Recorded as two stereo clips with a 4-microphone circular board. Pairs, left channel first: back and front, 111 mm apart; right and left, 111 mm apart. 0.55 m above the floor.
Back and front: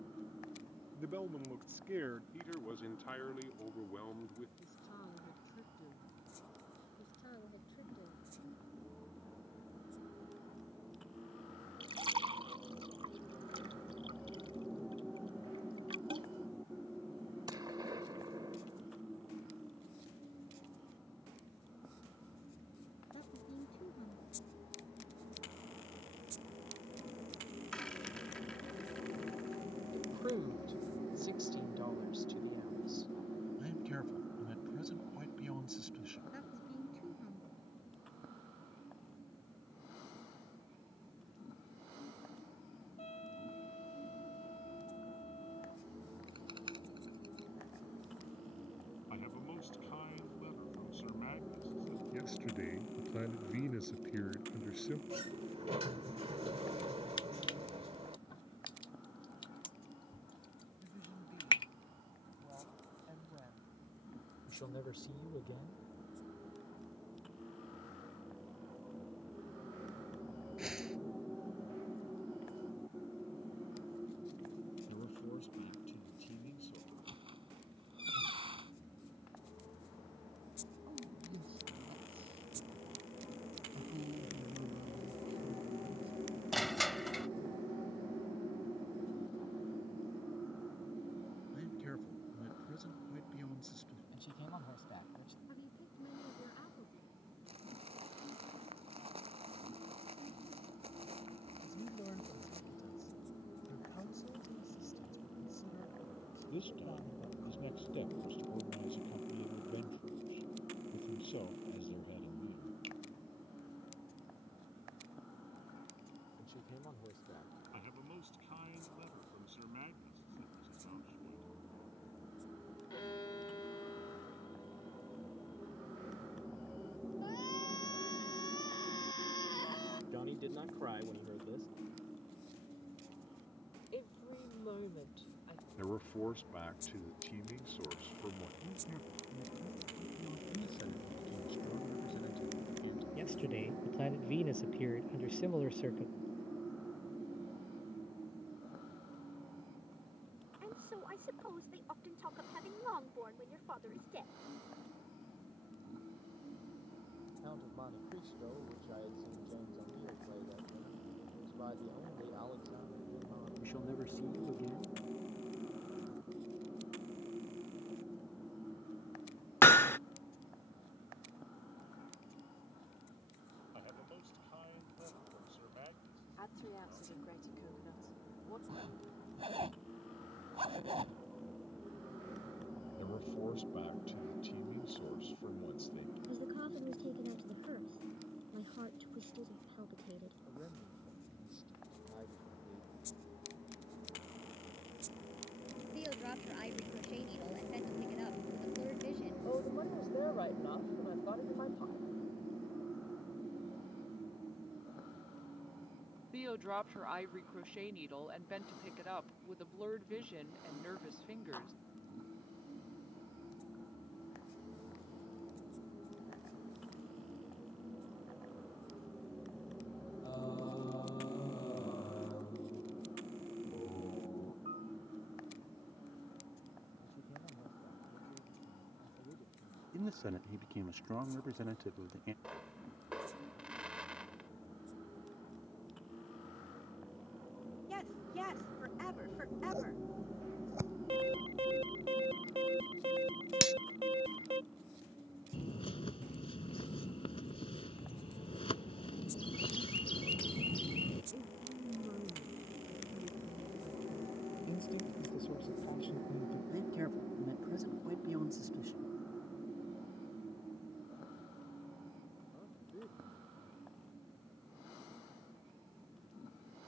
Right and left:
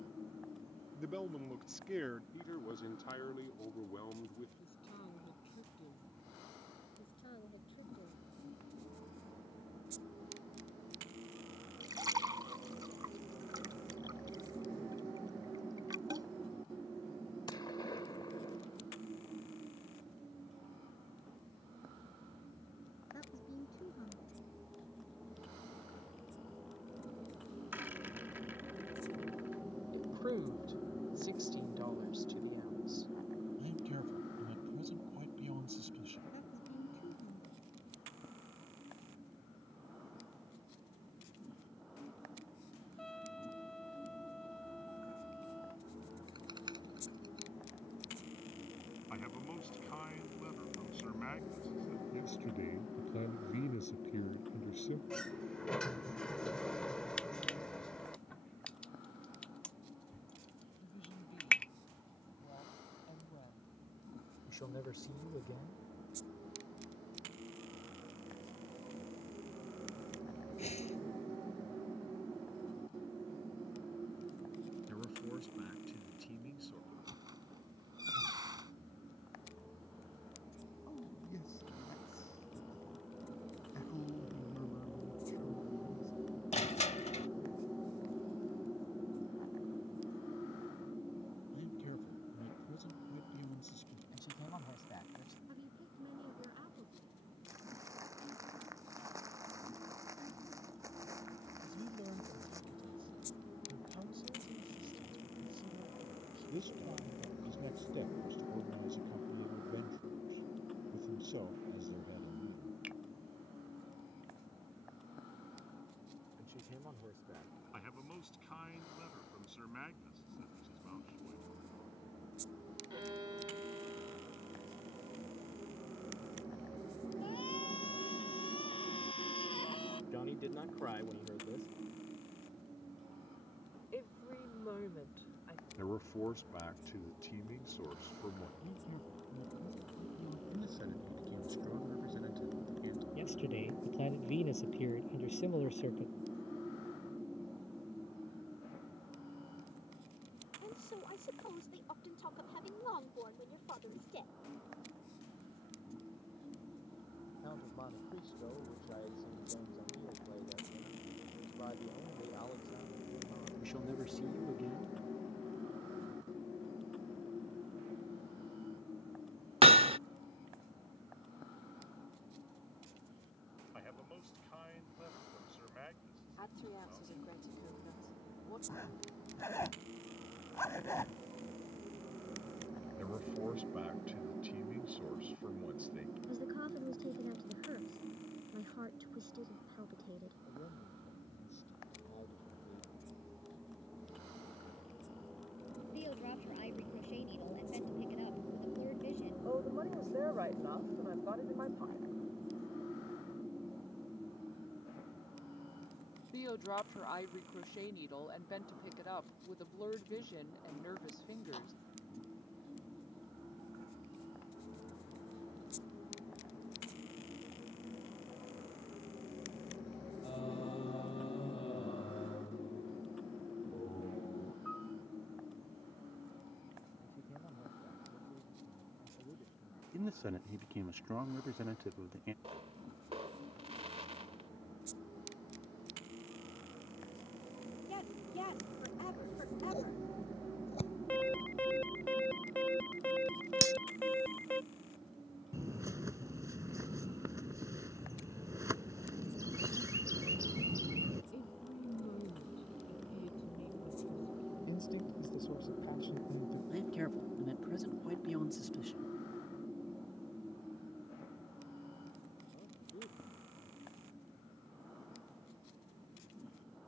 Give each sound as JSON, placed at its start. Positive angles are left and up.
{"t": 0.9, "sound": "a man speaking", "azimuth_deg": 15}
{"t": 2.3, "sound": "a man speaking", "azimuth_deg": -110}
{"t": 4.6, "sound": "a woman speaking", "azimuth_deg": -120}
{"t": 7.0, "sound": "a woman speaking", "azimuth_deg": -130}
{"t": 11.8, "sound": "a splash", "azimuth_deg": 35}
{"t": 17.5, "sound": "a gunshot", "azimuth_deg": -45}
{"t": 23.1, "sound": "a woman speaking", "azimuth_deg": -145}
{"t": 27.7, "sound": "a rattle", "azimuth_deg": 115}
{"t": 29.9, "sound": "a woman speaking", "azimuth_deg": 45}
{"t": 33.6, "sound": "a woman speaking", "azimuth_deg": 85}
{"t": 36.3, "sound": "a woman speaking", "azimuth_deg": -90}
{"t": 43.0, "sound": "a trumpet", "azimuth_deg": -175}
{"t": 46.3, "sound": "a rattle", "azimuth_deg": 40}
{"t": 49.1, "sound": "a man speaking", "azimuth_deg": -170}
{"t": 52.1, "sound": "a man speaking", "azimuth_deg": -95}
{"t": 55.1, "sound": "a sliding door", "azimuth_deg": -10}
{"t": 57.2, "sound": "crushing", "azimuth_deg": -165}
{"t": 60.8, "sound": "a woman speaking", "azimuth_deg": -65}
{"t": 64.5, "sound": "a man speaking", "azimuth_deg": -140}
{"t": 70.6, "sound": "a whoosh", "azimuth_deg": -85}
{"t": 74.9, "sound": "a man speaking", "azimuth_deg": 180}
{"t": 76.9, "sound": "a squeak", "azimuth_deg": 35}
{"t": 80.9, "sound": "a man speaking", "azimuth_deg": -25}
{"t": 86.5, "sound": "crushing", "azimuth_deg": -90}
{"t": 91.5, "sound": "a woman speaking", "azimuth_deg": -95}
{"t": 94.1, "sound": "a man speaking", "azimuth_deg": -145}
{"t": 95.5, "sound": "a woman speaking", "azimuth_deg": 135}
{"t": 97.5, "sound": "crumpling", "azimuth_deg": 30}
{"t": 101.6, "sound": "a woman speaking", "azimuth_deg": 120}
{"t": 106.5, "sound": "a man speaking", "azimuth_deg": 140}
{"t": 112.8, "sound": "a finger snap", "azimuth_deg": 10}
{"t": 116.4, "sound": "a man speaking", "azimuth_deg": 150}
{"t": 117.7, "sound": "a man speaking", "azimuth_deg": 5}
{"t": 122.9, "sound": "a violin", "azimuth_deg": 135}
{"t": 127.2, "sound": "a shout", "azimuth_deg": -130}
{"t": 130.1, "sound": "a man speaking", "azimuth_deg": -35}
{"t": 133.9, "sound": "a woman speaking", "azimuth_deg": -160}
{"t": 135.8, "sound": "a man speaking", "azimuth_deg": -115}
{"t": 138.6, "sound": "a woman speaking", "azimuth_deg": -110}
{"t": 140.5, "sound": "a man speaking", "azimuth_deg": 140}
{"t": 143.2, "sound": "a man speaking", "azimuth_deg": -100}
{"t": 150.6, "sound": "a woman speaking", "azimuth_deg": -70}
{"t": 157.4, "sound": "a man speaking", "azimuth_deg": -40}
{"t": 163.6, "sound": "a man speaking", "azimuth_deg": 170}
{"t": 169.6, "sound": "hammering", "azimuth_deg": 115}
{"t": 173.7, "sound": "a man speaking", "azimuth_deg": 5}
{"t": 176.4, "sound": "a woman speaking", "azimuth_deg": -130}
{"t": 178.7, "sound": "a zipper", "azimuth_deg": -25}
{"t": 183.0, "sound": "a man speaking", "azimuth_deg": 165}
{"t": 186.3, "sound": "a woman speaking", "azimuth_deg": 40}
{"t": 190.5, "sound": "a man speaking", "azimuth_deg": -80}
{"t": 195.9, "sound": "a woman speaking", "azimuth_deg": -85}
{"t": 199.4, "sound": "a woman speaking", "azimuth_deg": 150}
{"t": 206.3, "sound": "a woman speaking", "azimuth_deg": -70}
{"t": 211.5, "sound": "a clap", "azimuth_deg": -110}
{"t": 220.2, "sound": "singing", "azimuth_deg": -125}
{"t": 224.7, "sound": "a piano", "azimuth_deg": -5}
{"t": 227.0, "sound": "a man speaking", "azimuth_deg": -165}
{"t": 229.9, "sound": "a man speaking", "azimuth_deg": 40}
{"t": 232.4, "sound": "a pop", "azimuth_deg": 80}
{"t": 237.9, "sound": "a woman speaking", "azimuth_deg": -95}
{"t": 239.3, "sound": "scissors", "azimuth_deg": -65}
{"t": 241.1, "sound": "an alarm", "azimuth_deg": -15}
{"t": 243.6, "sound": "breaking glass", "azimuth_deg": 80}
{"t": 245.5, "sound": "a bird", "azimuth_deg": 150}
{"t": 251.3, "sound": "a woman speaking", "azimuth_deg": -65}
{"t": 254.7, "sound": "a man speaking", "azimuth_deg": -140}
{"t": 256.7, "sound": "a woman speaking", "azimuth_deg": 0}
{"t": 262.5, "sound": "a man speaking", "azimuth_deg": -105}